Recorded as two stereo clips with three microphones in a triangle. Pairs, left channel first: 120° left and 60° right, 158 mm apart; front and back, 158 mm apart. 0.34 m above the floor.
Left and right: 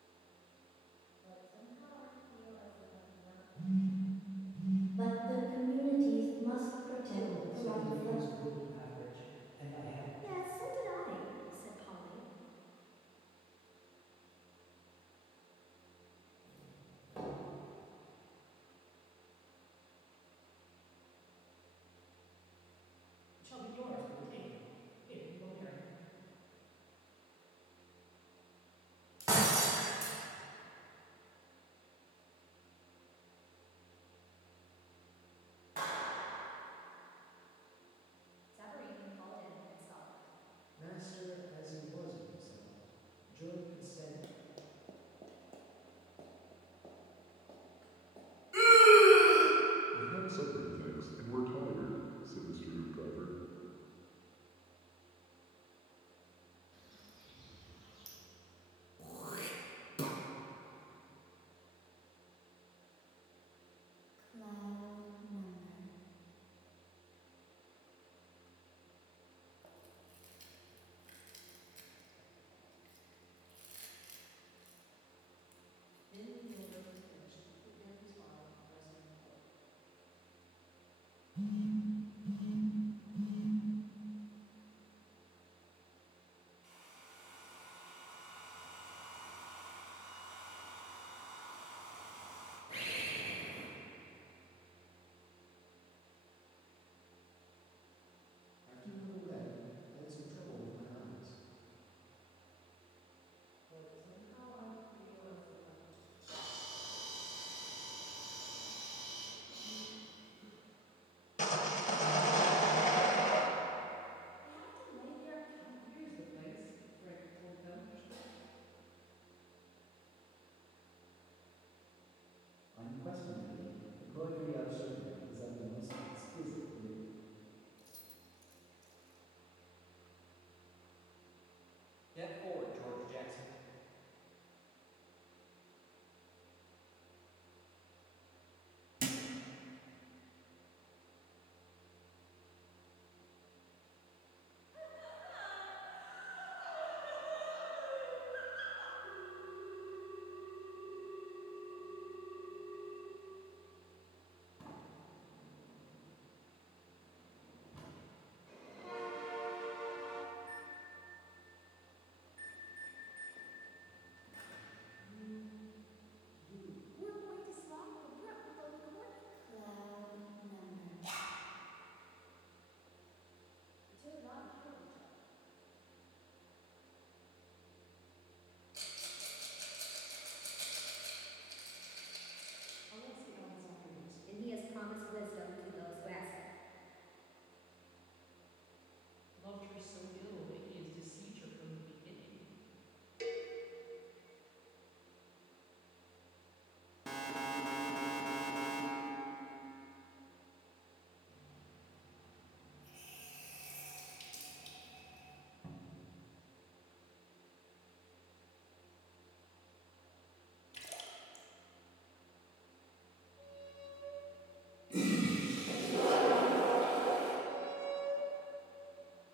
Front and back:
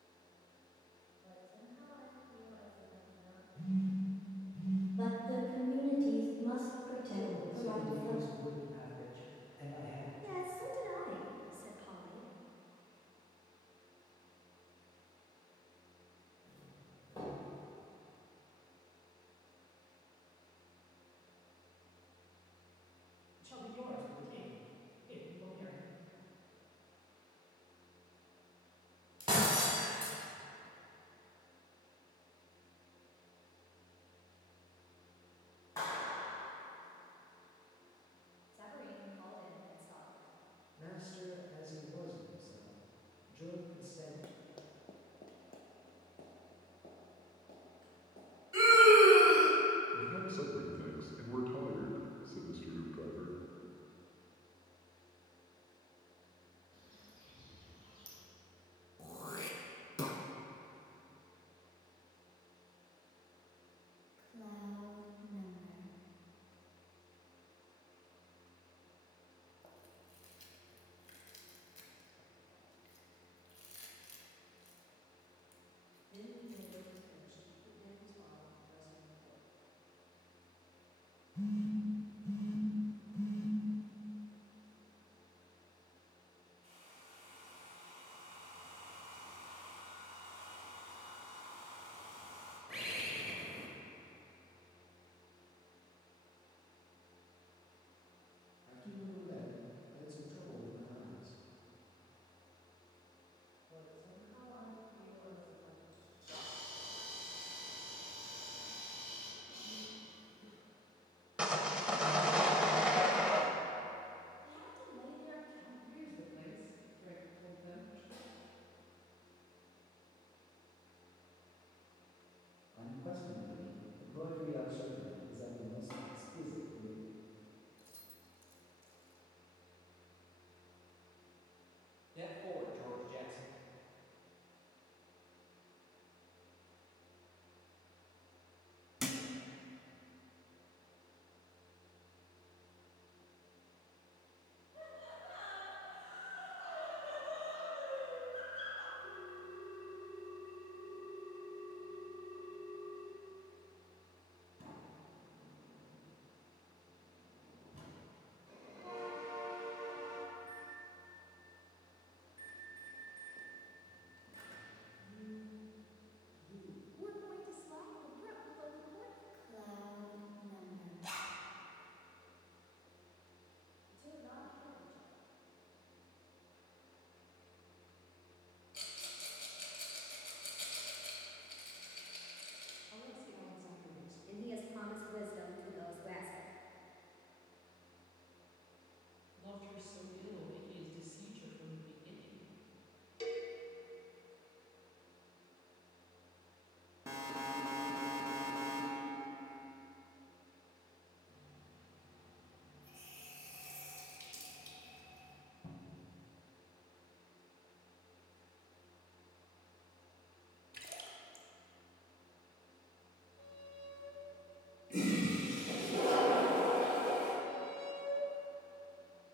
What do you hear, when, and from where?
1.2 s a woman speaking: 95° right, 1.1 m
3.5 s a phone buzzing: 115° right, 2.0 m
5.0 s a woman speaking: 25° right, 1.5 m
7.1 s a man speaking: 65° left, 1.8 m
10.2 s a woman speaking: 125° right, 0.9 m
16.5 s a doorbell: 30° left, 1.9 m
23.4 s a woman speaking: 55° left, 1.5 m
29.2 s breaking glass: 125° right, 1.7 m
35.8 s a clap: 65° right, 2.0 m
38.5 s a woman speaking: 20° left, 1.5 m
40.8 s a man speaking: 70° left, 1.0 m
44.2 s running footsteps: 75° right, 0.8 m; by 48.3 s 20° left, 3 m
48.5 s a scream: 125° right, 2.0 m
49.9 s a man speaking: 55° right, 0.8 m
56.7 s a bird: 30° left, 1.4 m
59.0 s throat clearing: 65° left, 0.6 m
64.2 s a woman speaking: 120° right, 1.2 m
69.5 s chewing: 35° right, 0.7 m
76.1 s a woman speaking: 130° right, 1.5 m
81.3 s a phone buzzing: 55° right, 0.6 m
86.6 s a hair dryer: 145° right, 1.4 m
92.7 s a bird: 95° left, 1.0 m
98.7 s a man speaking: 35° left, 1.7 m
103.7 s a woman speaking: 50° right, 1.5 m
105.9 s a camera shutter: 5° left, 2 m
111.4 s sawing: 100° left, 0.5 m
114.4 s a woman speaking: 50° left, 1.3 m
115.9 s a woman speaking: 5° right, 1.9 m
118.1 s a snare drum: 40° right, 1.3 m
122.7 s a man speaking: 5° right, 1.1 m
125.9 s tapping: 85° right, 1.9 m
127.8 s keys jangling: 125° left, 0.6 m
132.2 s a man speaking: 155° right, 1.6 m
139.0 s a thud: 90° right, 0.6 m
144.7 s laughter: 35° left, 1.9 m
149.0 s a ringtone: 110° right, 1.4 m
154.6 s a sliding door: 145° right, 1.6 m
158.5 s a bell: 155° right, 0.7 m
160.3 s a microwave: 160° left, 0.9 m
165.0 s a woman speaking: 10° left, 1.4 m
167.0 s a woman speaking: 115° right, 0.9 m
169.3 s a woman speaking: 90° left, 1.8 m
171.0 s a zipper: 90° right, 1.3 m
173.9 s a woman speaking: 160° right, 1.2 m
178.7 s a rattle: 5° left, 0.9 m
182.9 s a woman speaking: 10° right, 1.5 m
184.3 s a woman speaking: 130° right, 1.1 m
189.4 s a woman speaking: 140° right, 1.6 m
193.2 s a cowbell: 50° right, 0.7 m
197.1 s an alarm: 155° right, 0.5 m
201.3 s a running tap: 115° left, 1.0 m
205.6 s a cupboard door: 40° left, 0.9 m
210.7 s a splash: 170° left, 0.6 m
213.4 s a squeak: 45° left, 2 m
214.9 s a toilet flushing: 5° right, 1.8 m
217.4 s a squeak: 15° left, 0.6 m